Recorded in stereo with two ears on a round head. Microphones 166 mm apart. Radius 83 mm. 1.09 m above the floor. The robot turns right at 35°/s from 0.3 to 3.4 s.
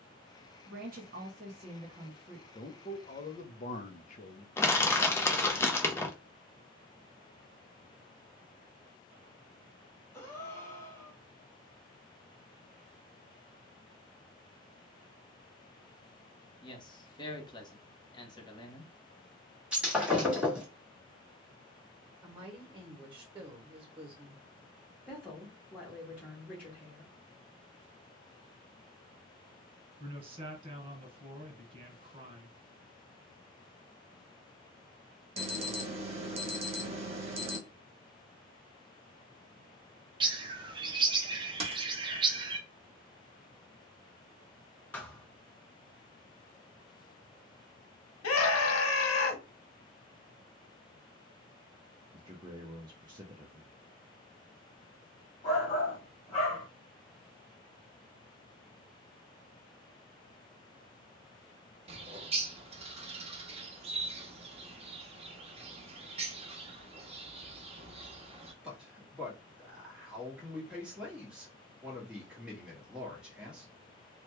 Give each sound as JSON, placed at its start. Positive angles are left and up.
{"t": 0.7, "sound": "a woman speaking", "azimuth_deg": -80, "distance_m": 0.9}
{"t": 2.5, "sound": "a man speaking", "side_deg": 25, "distance_m": 0.7}
{"t": 4.6, "sound": "crushing", "side_deg": 15, "distance_m": 0.6}
{"t": 10.1, "sound": "a gasp", "side_deg": 15, "distance_m": 0.9}
{"t": 16.6, "sound": "a man speaking", "side_deg": 25, "distance_m": 1.0}
{"t": 19.7, "sound": "breaking glass", "side_deg": -5, "distance_m": 1.6}
{"t": 22.2, "sound": "a woman speaking", "side_deg": -25, "distance_m": 0.9}
{"t": 25.1, "sound": "a woman speaking", "side_deg": 10, "distance_m": 1.5}
{"t": 30.0, "sound": "a man speaking", "side_deg": -30, "distance_m": 1.3}
{"t": 35.4, "sound": "an alarm", "side_deg": -35, "distance_m": 1.0}
{"t": 40.2, "sound": "a bird", "side_deg": -25, "distance_m": 0.5}
{"t": 41.6, "sound": "a dropped coin", "side_deg": -30, "distance_m": 0.8}
{"t": 44.9, "sound": "a thud", "side_deg": 10, "distance_m": 0.9}
{"t": 48.2, "sound": "a scream", "side_deg": 85, "distance_m": 1.0}
{"t": 52.1, "sound": "a man speaking", "side_deg": -25, "distance_m": 0.5}
{"t": 55.4, "sound": "a shout", "side_deg": 30, "distance_m": 0.8}
{"t": 61.9, "sound": "a bird", "side_deg": -35, "distance_m": 0.7}
{"t": 68.6, "sound": "a man speaking", "side_deg": -5, "distance_m": 1.4}